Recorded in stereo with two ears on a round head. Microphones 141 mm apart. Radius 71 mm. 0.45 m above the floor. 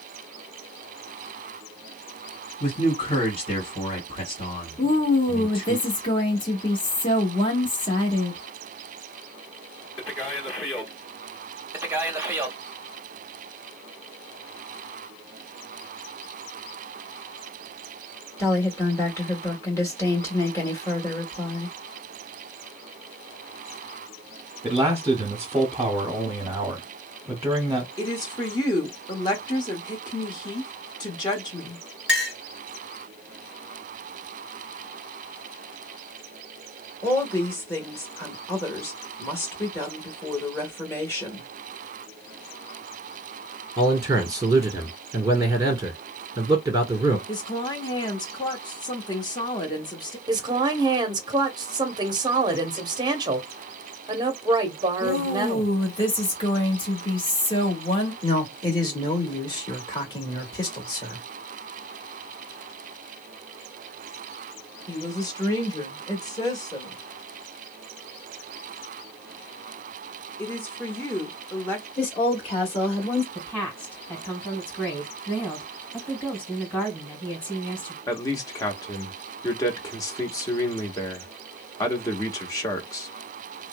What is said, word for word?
With new courage, therefore, I pressed on. Ooh, this is going to be so one-sided. Hit the guy in the field. Hit the guy in the field. Dolly had gone back to her book and disdained to make any further reply. It lasted in its full power only an hour, but during that... It is for you, electors of Hickney Heath, to judge me. All these things and others must be done before the Reformation. All in turn saluted him, and when they had entered, and looked about the room, his clawing hands clutched something solid and substantial. His clawing hands clutched something solid and substantial. An upright bar of metal. Oh, this is going to be so one... No, it is no use your cocking your pistol, sir. He was a stranger. It says so. It is for you, elect... This old castle had once the past, had come from its grave, veiled, like the ghost in the garden that he had seen yesterday. At least, Captain, your dead can sleep serenely there, out of the reach of sharks.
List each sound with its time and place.
2.6 s a man speaking: 35° left (ahead or behind), 2 m
4.8 s a woman speaking: 30° left (ahead or behind), 0.8 m
10.0 s a man speaking: 30° left (ahead or behind), 1.1 m
11.7 s a man speaking: 15° right (ahead or behind), 0.8 m
18.4 s a woman speaking: 20° left (ahead or behind), 1.4 m
24.6 s a man speaking: 15° right (ahead or behind), 0.9 m
28.0 s a woman speaking: 25° left (ahead or behind), 1.2 m
32.1 s a clink: centre (ahead or behind), 1.9 m
37.0 s a woman speaking: 15° left (ahead or behind), 1.2 m
43.8 s a man speaking: 25° right (ahead or behind), 1.5 m
47.3 s a woman speaking: 25° left (ahead or behind), 0.9 m
50.3 s a woman speaking: 25° right (ahead or behind), 0.8 m
55.0 s a woman speaking: 30° left (ahead or behind), 1.5 m
58.2 s a man speaking: 25° left (ahead or behind), 1.7 m
64.9 s a woman speaking: 20° left (ahead or behind), 1.4 m
70.4 s a woman speaking: 10° left (ahead or behind), 1.0 m
72.0 s a woman speaking: 35° left (ahead or behind), 1.4 m
73.3 s a woman speaking: 10° left (ahead or behind), 2.0 m
78.1 s a man speaking: 20° left (ahead or behind), 0.7 m